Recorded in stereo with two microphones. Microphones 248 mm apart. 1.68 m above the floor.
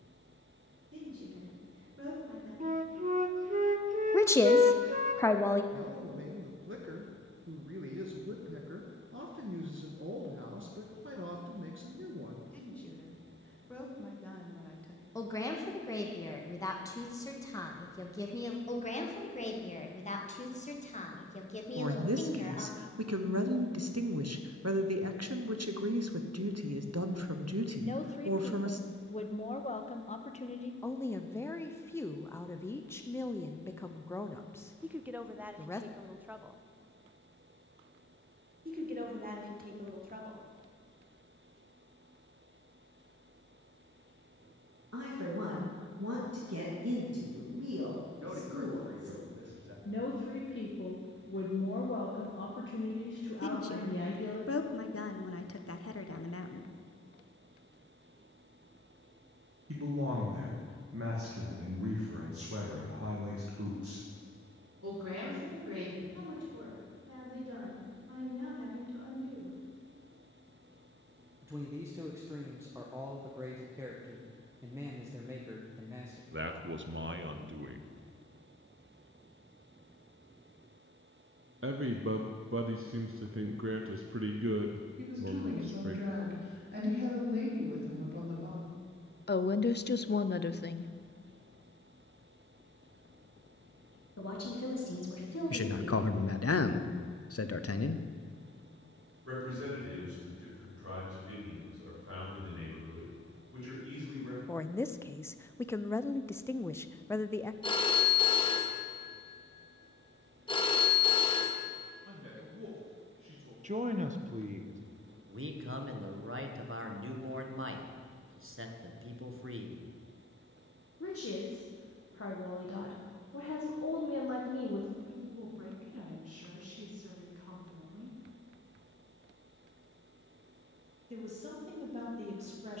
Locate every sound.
0.9 s a woman speaking: 65° right (ahead or behind), 5.5 m
2.6 s a flute: 30° right (ahead or behind), 0.8 m
4.1 s a woman speaking: 10° left (ahead or behind), 0.6 m
5.7 s a man speaking: 55° right (ahead or behind), 1.2 m
12.5 s a woman speaking: 5° left (ahead or behind), 2.5 m
15.2 s a woman speaking: 15° left (ahead or behind), 1.3 m
18.7 s a woman speaking: 30° left (ahead or behind), 1.7 m
21.8 s a woman speaking: 80° right, 1.0 m
27.8 s a woman speaking: 25° left (ahead or behind), 1.0 m
30.8 s a woman speaking: 10° left (ahead or behind), 0.7 m
34.8 s a woman speaking: 5° right (ahead or behind), 0.8 m
38.6 s a woman speaking: 35° right (ahead or behind), 2 m
44.9 s a woman speaking: 75° right (ahead or behind), 1.8 m
48.1 s a man speaking: 80° right, 3 m
49.9 s a woman speaking: 50° left (ahead or behind), 1.4 m
53.4 s a woman speaking: 65° left (ahead or behind), 1.0 m
59.7 s a man speaking: 65° right (ahead or behind), 1.7 m
64.8 s a woman speaking: 85° right, 5.5 m
66.1 s a woman speaking: 80° right, 5 m
71.4 s a man speaking: 10° right (ahead or behind), 1.1 m
76.3 s a man speaking: 50° right (ahead or behind), 0.8 m
81.6 s a man speaking: 60° right (ahead or behind), 0.7 m
85.0 s a woman speaking: 40° right (ahead or behind), 4.5 m
89.3 s a woman speaking: 45° left (ahead or behind), 0.6 m
94.2 s a woman speaking: 85° left, 3.5 m
95.5 s a man speaking: 65° left (ahead or behind), 0.8 m
99.2 s a man speaking: 65° right (ahead or behind), 5 m
104.5 s a woman speaking: 10° left (ahead or behind), 0.5 m
107.6 s a phone ringing: 20° left (ahead or behind), 1.3 m
112.0 s a man speaking: 55° right (ahead or behind), 2.0 m
113.6 s a man speaking: 30° right (ahead or behind), 0.9 m
115.3 s a man speaking: 55° right (ahead or behind), 1.4 m
121.0 s a woman speaking: 65° left (ahead or behind), 1.5 m
125.1 s a woman speaking: 75° right (ahead or behind), 2 m
131.1 s a woman speaking: 25° right (ahead or behind), 3 m